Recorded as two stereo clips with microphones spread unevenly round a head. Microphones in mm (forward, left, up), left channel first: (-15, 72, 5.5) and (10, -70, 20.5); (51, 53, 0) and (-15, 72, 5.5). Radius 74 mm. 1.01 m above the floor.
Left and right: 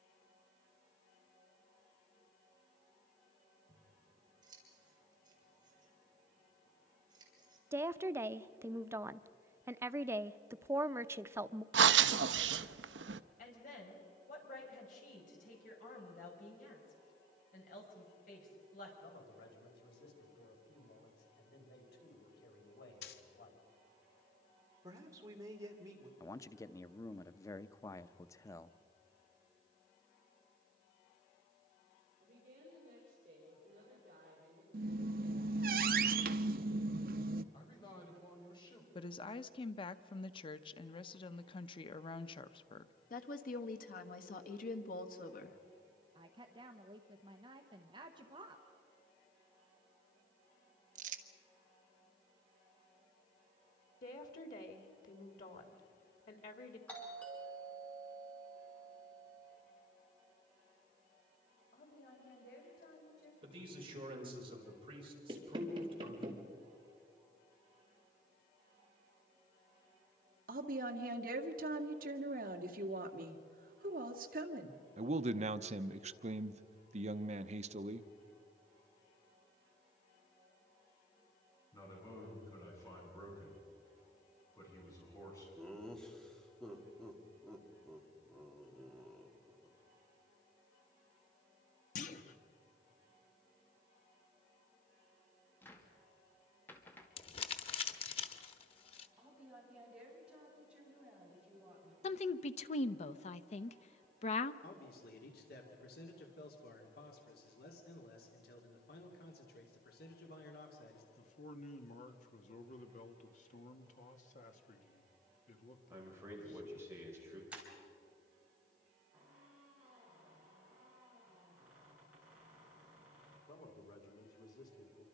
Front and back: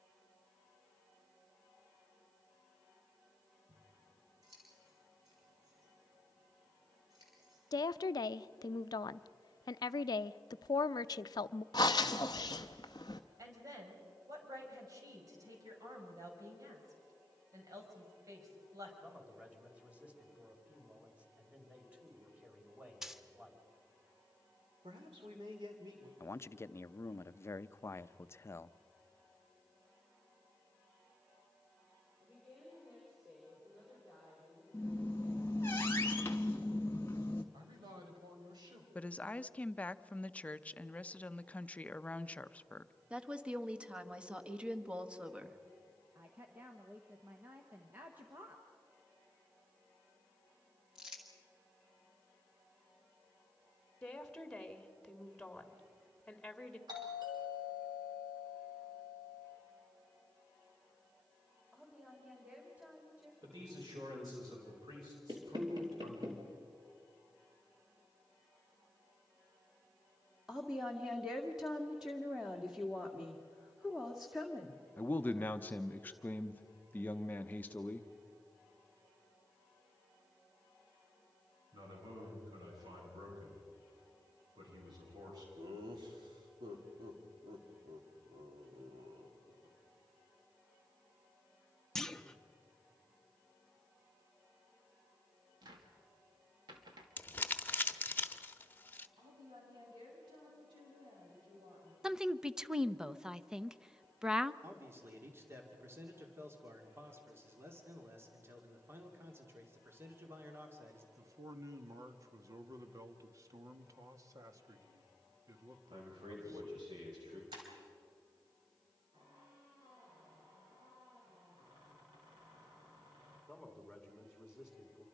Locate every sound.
3.7 s scissors: 140° right, 4 m
7.7 s a woman speaking: 5° right, 0.6 m
11.7 s breathing: 80° right, 0.6 m
13.4 s a woman speaking: 135° left, 6 m
19.0 s a man speaking: 95° left, 5 m
23.0 s a dropped coin: 80° left, 1.7 m
24.8 s a man speaking: 150° right, 3 m
26.2 s a man speaking: 30° left, 0.6 m
32.2 s a woman speaking: 115° right, 5 m
34.7 s a squeak: 90° right, 0.7 m
37.5 s a man speaking: 160° left, 4.5 m
39.0 s a woman speaking: 50° left, 0.8 m
43.1 s a woman speaking: 90° left, 1.7 m
46.1 s a woman speaking: 130° right, 1.0 m
51.0 s crumpling: 110° right, 1.3 m
54.0 s a woman speaking: 70° left, 2 m
56.9 s a doorbell: straight behind, 5 m
61.7 s a woman speaking: 95° left, 4.5 m
63.4 s a man speaking: 135° right, 5 m
65.3 s knocking: 140° right, 2.5 m
70.5 s a woman speaking: 110° right, 1.9 m
75.0 s a man speaking: 70° right, 0.8 m
81.7 s a man speaking: 165° left, 9.5 m
85.5 s laughter: 175° right, 3 m
92.0 s a clunk: 65° left, 1.1 m
95.6 s a cupboard door: 175° left, 2 m
97.2 s crumpling: 45° left, 1.2 m
99.2 s a woman speaking: 165° right, 9 m
102.0 s a woman speaking: 80° left, 0.8 m
104.6 s a man speaking: 115° left, 2.5 m
111.2 s a man speaking: 130° left, 2 m
115.9 s a man speaking: 155° right, 5 m
117.5 s breaking glass: 160° right, 3.5 m
119.1 s a squeak: 160° right, 9.5 m
123.5 s a man speaking: 75° left, 2.5 m